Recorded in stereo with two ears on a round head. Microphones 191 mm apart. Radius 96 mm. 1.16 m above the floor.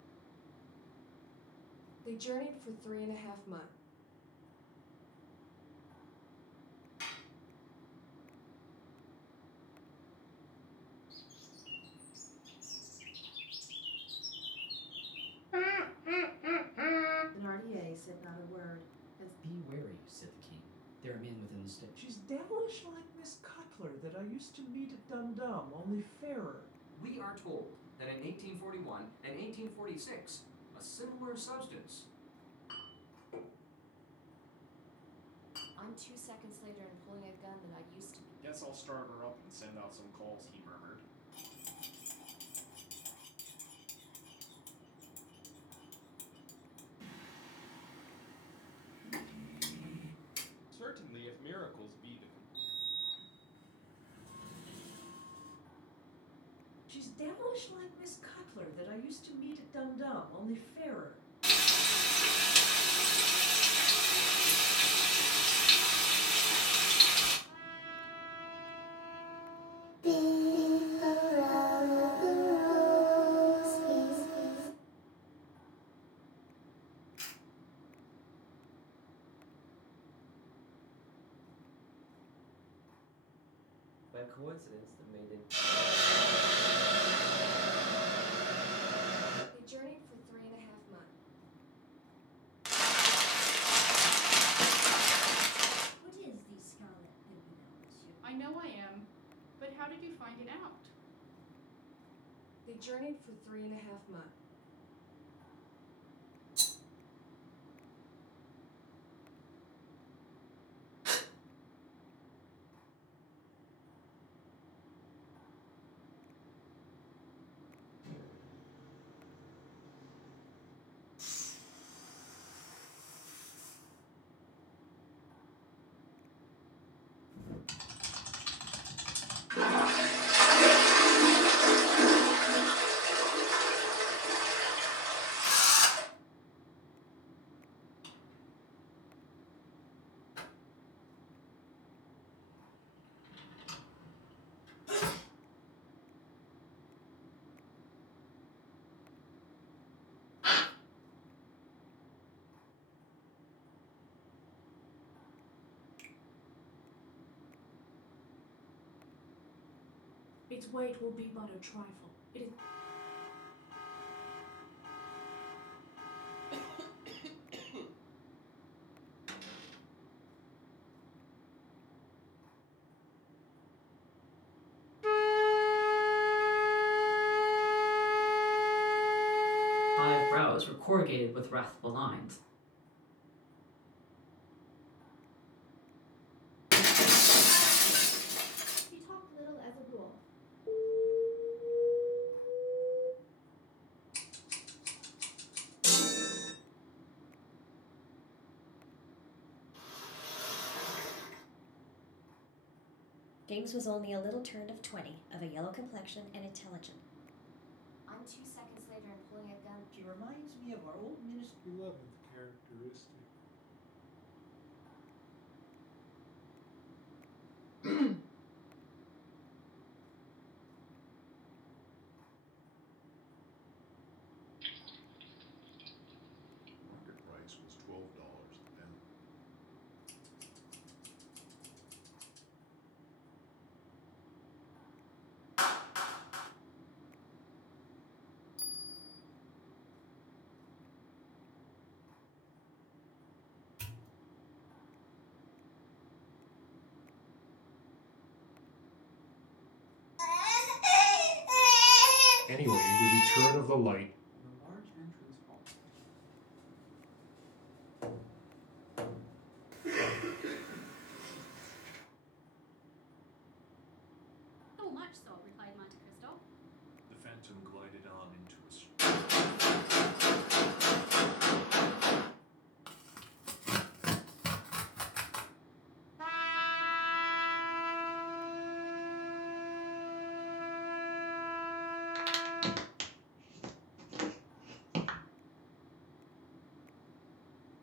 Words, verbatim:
They journeyed for three and a half months. Thénardier said not a word. Be wary, said the king. There are men within the state. She's devilish like Miss Cutler that I used to meet at Dum-Dum, only fairer. We are told that in eighteen forty-one and eighteen forty-six, a similar substance. I'm two seconds later and pulling a gun that I used to be. Guess I'll start her up and send out some calls, he murmured. Certainly, if miracles be the... She's devilish like Miss Cutler that I used to meet at Dum-Dum, only fairer. By coincidence, the maiden... They journeyed for three and a half months. What is the Scarlet Pimpernel, monsieur? I know I am, but how did you find it out? They journeyed for three and a half months. Its weight will be but a trifle. It is... Five brows were corrugated with wrathful lines. James was only a little turned of twenty, of a yellow complexion and intelligent. I'm two seconds later and pulling a gun. She reminds me of our old minister. eleventh characteristic. Market price was twelve dollars a pound. Anyway, the return of the light. The large entrance hall. So much so, replied Monte Cristo. The phantom glided on into a street.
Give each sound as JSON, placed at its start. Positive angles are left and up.
{"t": 2.0, "sound": "a woman speaking", "side_deg": 20, "distance_m": 0.7}
{"t": 7.0, "sound": "dishes clattering", "side_deg": 50, "distance_m": 1.0}
{"t": 11.1, "sound": "a bird", "side_deg": 65, "distance_m": 1.8}
{"t": 15.5, "sound": "laughter", "side_deg": 45, "distance_m": 0.8}
{"t": 17.3, "sound": "a woman speaking", "side_deg": 55, "distance_m": 1.1}
{"t": 19.4, "sound": "a man speaking", "side_deg": -40, "distance_m": 1.0}
{"t": 22.0, "sound": "a woman speaking", "side_deg": -20, "distance_m": 0.5}
{"t": 26.9, "sound": "a man speaking", "side_deg": 65, "distance_m": 1.7}
{"t": 32.7, "sound": "a clink", "side_deg": 45, "distance_m": 1.0}
{"t": 35.8, "sound": "a woman speaking", "side_deg": -25, "distance_m": 0.6}
{"t": 38.4, "sound": "a man speaking", "side_deg": -35, "distance_m": 0.7}
{"t": 41.3, "sound": "cutlery clinking", "side_deg": 35, "distance_m": 0.7}
{"t": 47.0, "sound": "singing", "side_deg": -15, "distance_m": 0.7}
{"t": 49.1, "sound": "footsteps", "side_deg": 45, "distance_m": 1.5}
{"t": 50.7, "sound": "a man speaking", "side_deg": 20, "distance_m": 0.5}
{"t": 52.5, "sound": "a sliding door", "side_deg": 65, "distance_m": 2.0}
{"t": 56.9, "sound": "a woman speaking", "side_deg": 55, "distance_m": 1.5}
{"t": 61.4, "sound": "frying", "side_deg": 0, "distance_m": 0.9}
{"t": 67.5, "sound": "a trumpet", "side_deg": -25, "distance_m": 1.3}
{"t": 70.0, "sound": "singing", "side_deg": 60, "distance_m": 1.8}
{"t": 77.2, "sound": "a camera shutter", "side_deg": 60, "distance_m": 1.2}
{"t": 84.1, "sound": "a man speaking", "side_deg": -30, "distance_m": 0.9}
{"t": 85.5, "sound": "a hiss", "side_deg": -35, "distance_m": 1.3}
{"t": 89.5, "sound": "a woman speaking", "side_deg": -20, "distance_m": 0.8}
{"t": 92.7, "sound": "crumpling", "side_deg": 0, "distance_m": 0.5}
{"t": 96.0, "sound": "a woman speaking", "side_deg": 65, "distance_m": 1.9}
{"t": 98.2, "sound": "a woman speaking", "side_deg": -55, "distance_m": 0.7}
{"t": 102.7, "sound": "a woman speaking", "side_deg": 55, "distance_m": 1.3}
{"t": 106.6, "sound": "a rattle", "side_deg": -50, "distance_m": 1.2}
{"t": 111.0, "sound": "a gasp", "side_deg": -85, "distance_m": 0.5}
{"t": 118.0, "sound": "a microwave", "side_deg": 70, "distance_m": 1.8}
{"t": 121.2, "sound": "breathing", "side_deg": 45, "distance_m": 0.8}
{"t": 127.7, "sound": "typing on a keyboard", "side_deg": 10, "distance_m": 0.8}
{"t": 129.5, "sound": "a toilet flushing", "side_deg": -15, "distance_m": 0.6}
{"t": 135.4, "sound": "a drill", "side_deg": 50, "distance_m": 0.6}
{"t": 138.0, "sound": "a drawer", "side_deg": 60, "distance_m": 1.8}
{"t": 144.9, "sound": "a sneeze", "side_deg": 65, "distance_m": 1.5}
{"t": 150.4, "sound": "a gasp", "side_deg": 70, "distance_m": 1.4}
{"t": 156.0, "sound": "a finger snap", "side_deg": -85, "distance_m": 0.6}
{"t": 160.5, "sound": "a woman speaking", "side_deg": 85, "distance_m": 1.3}
{"t": 162.6, "sound": "a buzzer", "side_deg": 55, "distance_m": 2.0}
{"t": 166.5, "sound": "a cough", "side_deg": -30, "distance_m": 0.7}
{"t": 169.3, "sound": "a cupboard door", "side_deg": -45, "distance_m": 1.2}
{"t": 175.0, "sound": "a flute", "side_deg": 0, "distance_m": 0.6}
{"t": 180.0, "sound": "a woman speaking", "side_deg": 65, "distance_m": 1.9}
{"t": 186.7, "sound": "breaking glass", "side_deg": 50, "distance_m": 0.7}
{"t": 188.9, "sound": "a woman speaking", "side_deg": 35, "distance_m": 0.6}
{"t": 190.7, "sound": "an alarm", "side_deg": 20, "distance_m": 0.8}
{"t": 194.1, "sound": "scissors", "side_deg": 75, "distance_m": 1.8}
{"t": 195.8, "sound": "a chime", "side_deg": 20, "distance_m": 1.0}
{"t": 199.7, "sound": "a whoosh", "side_deg": 90, "distance_m": 1.3}
{"t": 203.5, "sound": "a woman speaking", "side_deg": 35, "distance_m": 0.6}
{"t": 208.1, "sound": "a woman speaking", "side_deg": 80, "distance_m": 1.2}
{"t": 209.9, "sound": "a man speaking", "side_deg": -30, "distance_m": 0.8}
{"t": 211.6, "sound": "a man speaking", "side_deg": 30, "distance_m": 0.7}
{"t": 217.8, "sound": "throat clearing", "side_deg": 65, "distance_m": 1.0}
{"t": 224.6, "sound": "keys jangling", "side_deg": -70, "distance_m": 0.9}
{"t": 226.8, "sound": "a man speaking", "side_deg": -50, "distance_m": 0.7}
{"t": 230.1, "sound": "scissors", "side_deg": 15, "distance_m": 1.2}
{"t": 235.6, "sound": "a clap", "side_deg": 80, "distance_m": 0.8}
{"t": 238.6, "sound": "a bell", "side_deg": 30, "distance_m": 0.9}
{"t": 243.8, "sound": "a pop", "side_deg": -30, "distance_m": 1.0}
{"t": 250.2, "sound": "a baby crying", "side_deg": 30, "distance_m": 0.5}
{"t": 252.5, "sound": "a man speaking", "side_deg": 35, "distance_m": 0.7}
{"t": 254.3, "sound": "a man speaking", "side_deg": -5, "distance_m": 0.8}
{"t": 255.7, "sound": "tapping", "side_deg": 25, "distance_m": 1.0}
{"t": 259.7, "sound": "a cough", "side_deg": -45, "distance_m": 0.9}
{"t": 264.8, "sound": "a woman speaking", "side_deg": -70, "distance_m": 0.7}
{"t": 267.1, "sound": "a man speaking", "side_deg": -35, "distance_m": 0.6}
{"t": 269.0, "sound": "a gunshot", "side_deg": 80, "distance_m": 1.4}
{"t": 272.9, "sound": "tearing paper", "side_deg": 5, "distance_m": 0.5}
{"t": 276.2, "sound": "a trumpet", "side_deg": -5, "distance_m": 0.7}
{"t": 282.1, "sound": "a crack", "side_deg": -30, "distance_m": 0.7}